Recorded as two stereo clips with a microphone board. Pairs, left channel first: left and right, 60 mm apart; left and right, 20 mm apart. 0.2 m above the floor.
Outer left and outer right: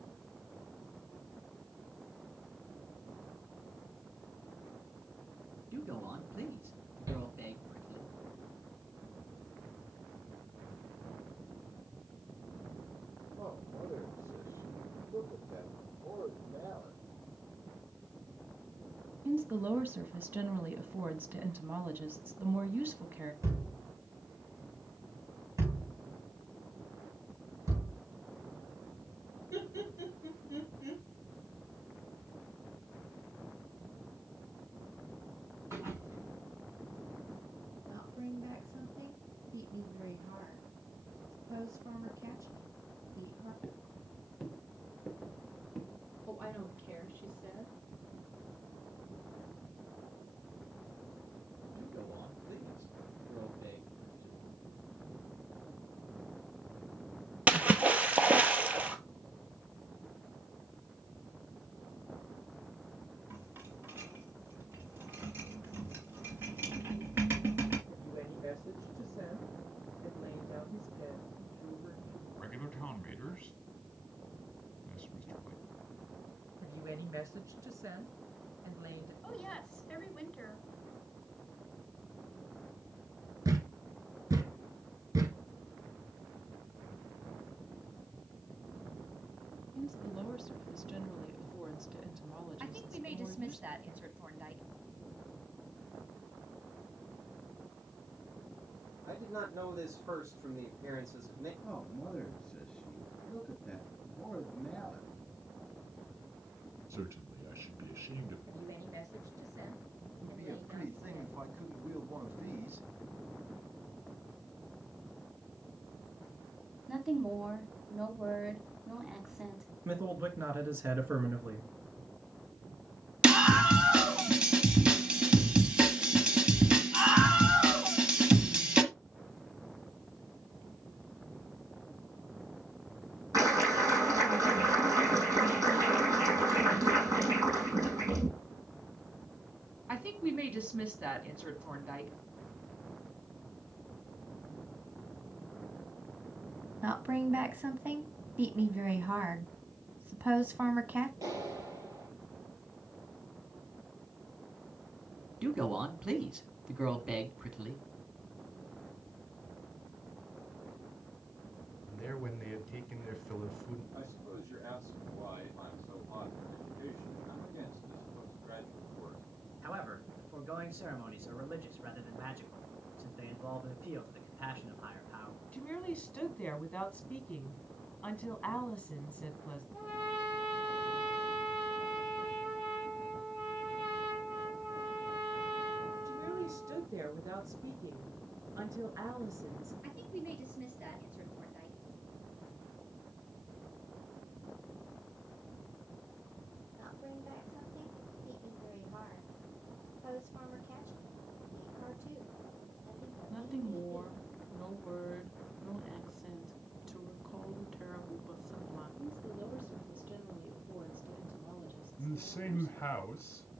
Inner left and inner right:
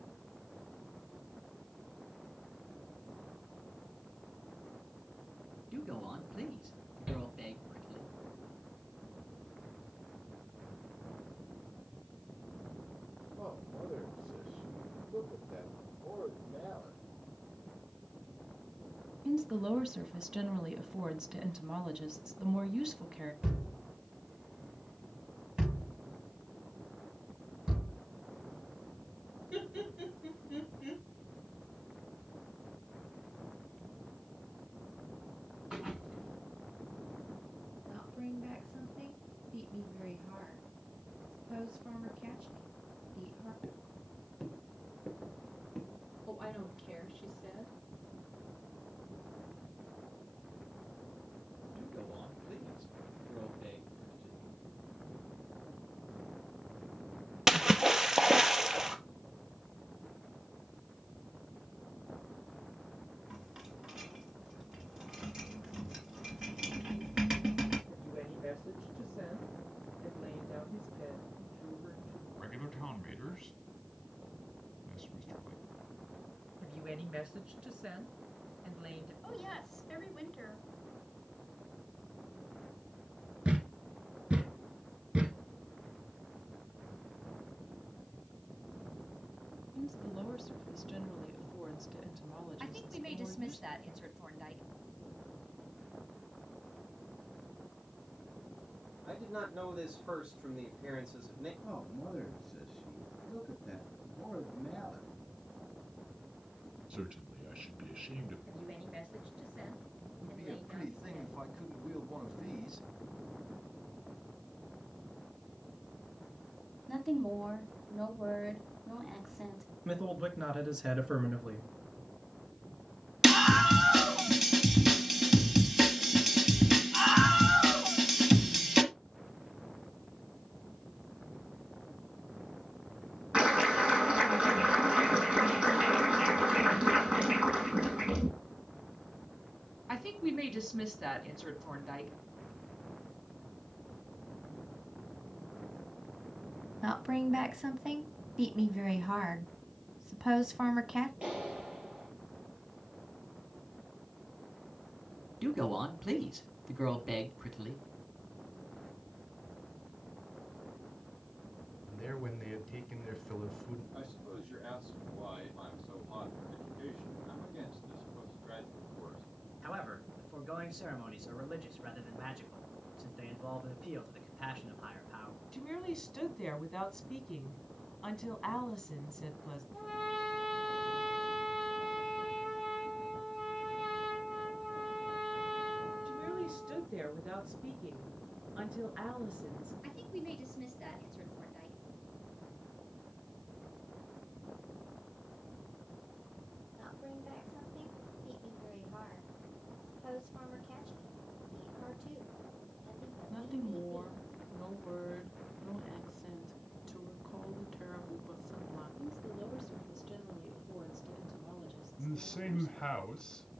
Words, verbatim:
Do go on, please, the girl begged briefly. Oh, Mother, says she, look at that horrid mallet. Since the lower surface generally affords to entomologists the more useful character. Not bring back something? Beat me very hard. Suppose farmer catch me. Beat hard. Oh, I don't care, she said. Do go on, please, the girl begged briefly. Have you any message to send? And laying down his pen, he threw her into regular town meters. Yes, Mister Blake. Have you any message to send? And laying down. Oh yes, every winter. Since the lower surface generally affords to entomologists. I think we may dismiss that, answered Thorndyke. I did not know this first from the appearances of Nick. Oh, Mother, says she, look at that horrid mallet. Certainly, I should be ashamed of. Have you any message to send? It would be a pretty thing if I couldn't wield one of these. Nothing more, no word, no accent. Smith Oldwick nodded his head affirmatively. I think we may dismiss that, answered Thorndyke. Not bring back something? Beat me very hard. Suppose farmer cat. Do go on, please, the girl begged prettily. And there, when they had taken their fill of food. I suppose you're asking why, if I'm so hot for education, I'm against this postgraduate course. However, the foregoing ceremonies are religious rather than magical, since they involve an appeal to the compassion of higher power. She merely stood there without speaking until Allison said pleasantly. She merely stood there without speaking until Allison's. I think we may dismiss that, answered Thorndyke. Not bring back something? Beat me very hard. Suppose farmer catch me. Beat hard too. Nothing but Nothing more, no word, no accent, to recall the terrible but sublime. Since the lower surface generally affords to entomologists. In the same house,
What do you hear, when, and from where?
5.7 s a man speaking: 40° right (ahead or behind), 3 m
7.1 s a shout: 65° right (ahead or behind), 3 m
13.3 s a man speaking: 55° right (ahead or behind), 6 m
19.2 s a woman speaking: 35° right (ahead or behind), 1.2 m
23.4 s a thud: 55° right (ahead or behind), 6.5 m
29.5 s laughter: 60° right (ahead or behind), 4 m
35.7 s a thud: 45° right (ahead or behind), 6 m
37.9 s a woman speaking: 70° right (ahead or behind), 4.5 m
43.6 s footsteps: 10° left (ahead or behind), 2.5 m; by 46.0 s 20° right (ahead or behind), 3.5 m
46.3 s a woman speaking: 30° right (ahead or behind), 4 m
51.8 s a man speaking: 65° right (ahead or behind), 5.5 m
57.5 s a splash: 25° right (ahead or behind), 0.9 m
63.3 s a rattle: 40° right (ahead or behind), 2.5 m
67.9 s a woman speaking: 75° right (ahead or behind), 4 m
72.4 s a man speaking: 20° left (ahead or behind), 1.6 m
76.6 s a woman speaking: 60° right (ahead or behind), 2 m
79.2 s a woman speaking: 10° left (ahead or behind), 1.6 m
83.5 s a thud: 70° right (ahead or behind), 1.1 m
89.8 s a woman speaking: 10° right (ahead or behind), 1.1 m
92.6 s a woman speaking: 30° right (ahead or behind), 1.0 m
99.0 s a man speaking: 55° right (ahead or behind), 6 m
101.6 s a man speaking: 10° left (ahead or behind), 2.5 m
106.9 s a man speaking: 55° right (ahead or behind), 1.9 m
108.5 s a woman speaking: 65° right (ahead or behind), 4 m
110.2 s a man speaking: 35° right (ahead or behind), 1.1 m
116.9 s a woman speaking: 10° right (ahead or behind), 1.7 m
119.8 s a man speaking: 40° right (ahead or behind), 1.9 m
123.2 s a scream: 20° right (ahead or behind), 1.1 m
133.3 s a clap: 65° right (ahead or behind), 5.5 m
139.9 s a woman speaking: 25° right (ahead or behind), 2.0 m
146.8 s a woman speaking: 30° right (ahead or behind), 1.1 m
151.2 s a clap: 75° right (ahead or behind), 4.5 m
155.4 s a man speaking: 15° right (ahead or behind), 1.5 m
161.9 s a man speaking: centre (ahead or behind), 1.4 m
163.9 s a man speaking: 55° right (ahead or behind), 6 m
169.6 s a man speaking: 35° right (ahead or behind), 2 m
175.5 s a woman speaking: 15° left (ahead or behind), 1.7 m
179.7 s a trumpet: 15° right (ahead or behind), 4 m
186.1 s a woman speaking: 60° right (ahead or behind), 3 m
189.8 s a woman speaking: 25° right (ahead or behind), 4 m
196.8 s a woman speaking: 40° right (ahead or behind), 5 m
203.3 s a woman speaking: 5° right (ahead or behind), 1.3 m
209.0 s a woman speaking: 25° right (ahead or behind), 4.5 m
212.0 s a man speaking: 25° left (ahead or behind), 1.2 m